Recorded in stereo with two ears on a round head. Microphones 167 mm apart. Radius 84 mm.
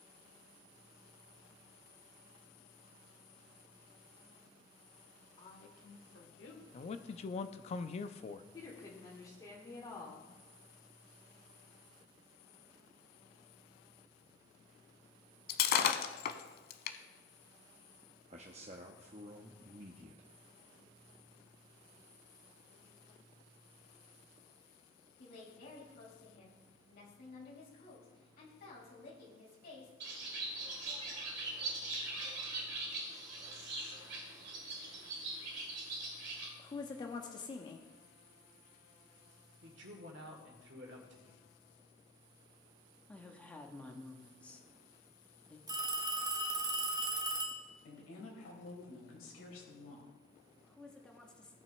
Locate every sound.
5.4 s a woman speaking: 30° left (ahead or behind), 1.3 m; by 6.6 s 75° left (ahead or behind), 2.5 m
6.7 s a man speaking: 35° left (ahead or behind), 0.5 m
8.5 s a woman speaking: 20° left (ahead or behind), 2 m
15.5 s breaking glass: 55° left (ahead or behind), 0.8 m
18.3 s a man speaking: 35° right (ahead or behind), 0.7 m
25.2 s a woman speaking: 55° left (ahead or behind), 4.5 m
30.0 s a bird: 65° right (ahead or behind), 2.5 m
36.6 s a woman speaking: 25° left (ahead or behind), 0.7 m
39.6 s a man speaking: 65° right (ahead or behind), 2 m
43.1 s a woman speaking: 5° left (ahead or behind), 1.2 m
45.7 s a phone ringing: 20° right (ahead or behind), 1.2 m
47.9 s a woman speaking: 75° left (ahead or behind), 4 m
50.6 s a woman speaking: 5° left (ahead or behind), 1.4 m